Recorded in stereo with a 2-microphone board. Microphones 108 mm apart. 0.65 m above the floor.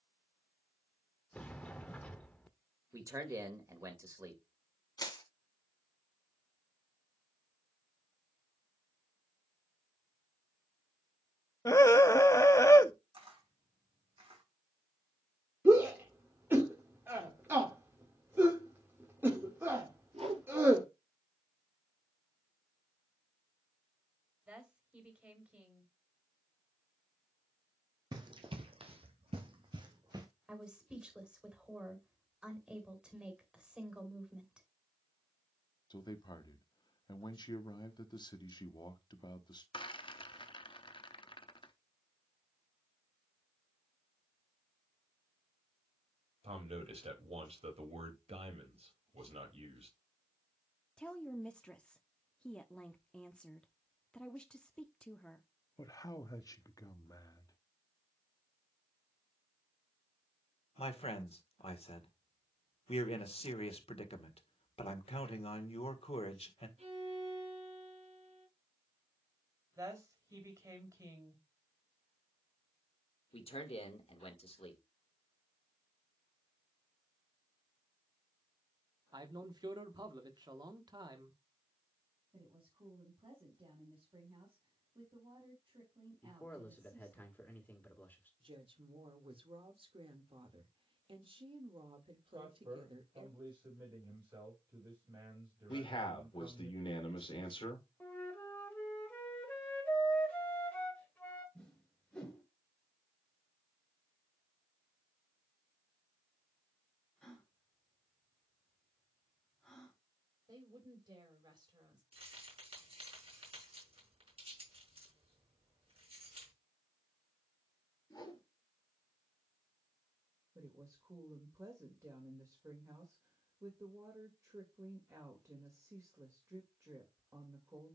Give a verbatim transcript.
We turned in and went to sleep. Thus he became king. I was speechless with horror, unable to make a single movement. So they parted, and when she arrived at the city, she walked about the street. Tom noticed at once that the word diamonds was not used. Tell your mistress, he at length answered, that I wish to speak to her. But how had she become mad? My friends, I said, we are in a serious predicament, but I'm counting on your courage and... Thus he became king. We turned in and went to sleep. I've known Fyodor Pavlovich a long time. But it was cool and pleasant down in the spring house, with the water trickling out. Before Elizabeth had time for anything but blushes. Judge Moore was Rob's grandfather, and she and Rob had played Cuthbert, together. Humbly submitting himself to this man's direction. We have, was the unanimous answer. They wouldn't dare arrest her on... But it was cool and pleasant down in the spring house, with the water trickling out in a ceaseless drip-drip on the cold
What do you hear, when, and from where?
1.3 s a sliding door: 10° left (ahead or behind), 0.9 m
2.9 s a man speaking: 30° right (ahead or behind), 2 m
5.0 s crushing: 35° left (ahead or behind), 2.5 m
11.7 s a scream: 30° left (ahead or behind), 0.7 m
13.1 s a camera shutter: 60° right (ahead or behind), 4.5 m
15.7 s a shout: 20° right (ahead or behind), 1.8 m
20.1 s a whoosh: 80° right, 3 m
24.5 s a woman speaking: 15° right (ahead or behind), 2.5 m
28.1 s running footsteps: 40° right (ahead or behind), 1.4 m
30.5 s a woman speaking: 10° right (ahead or behind), 3 m
35.9 s a man speaking: 40° left (ahead or behind), 1.0 m
39.7 s a rattle: 50° left (ahead or behind), 0.7 m
46.4 s a man speaking: 75° right (ahead or behind), 2.5 m
51.0 s a woman speaking: 10° left (ahead or behind), 0.9 m
55.8 s a man speaking: 35° left (ahead or behind), 0.8 m
60.8 s a man speaking: 70° left (ahead or behind), 1.5 m
66.8 s a violin: 80° right, 5 m
69.8 s a woman speaking: 30° right (ahead or behind), 3 m
73.3 s a man speaking: 65° left (ahead or behind), 1.8 m
79.1 s a man speaking: 40° right (ahead or behind), 1.2 m
82.3 s a woman speaking: 50° right (ahead or behind), 4 m
86.2 s a man speaking: 15° left (ahead or behind), 1.6 m
88.4 s a woman speaking: 55° right (ahead or behind), 1.9 m
92.3 s a man speaking: 45° right (ahead or behind), 4 m
95.7 s a man speaking: 50° left (ahead or behind), 2.5 m
98.0 s a flute: 15° left (ahead or behind), 3 m
101.5 s a whoosh: 10° left (ahead or behind), 3.5 m
107.2 s a gasp: 10° left (ahead or behind), 3 m
110.5 s a woman speaking: 45° right (ahead or behind), 4 m
112.1 s keys jangling: 60° right (ahead or behind), 5 m
118.1 s a whoosh: 40° left (ahead or behind), 2 m
120.5 s a woman speaking: 30° right (ahead or behind), 2 m